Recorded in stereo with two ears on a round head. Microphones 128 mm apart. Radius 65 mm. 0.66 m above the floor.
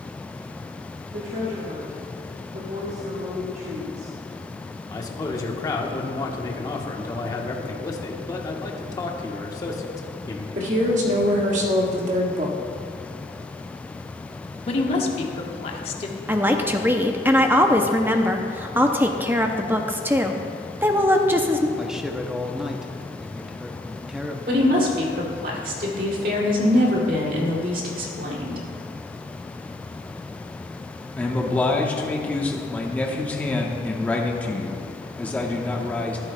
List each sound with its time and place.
1.1 s a woman speaking: 45° right (ahead or behind), 1.3 m
4.9 s a man speaking: 25° left (ahead or behind), 1.2 m
10.6 s a woman speaking: 50° right (ahead or behind), 1.6 m
14.7 s a woman speaking: 40° left (ahead or behind), 1.2 m
16.3 s a woman speaking: 15° right (ahead or behind), 0.5 m
21.8 s a man speaking: 5° right (ahead or behind), 0.7 m
24.5 s a woman speaking: 60° right (ahead or behind), 2 m
31.2 s a man speaking: 10° left (ahead or behind), 1.0 m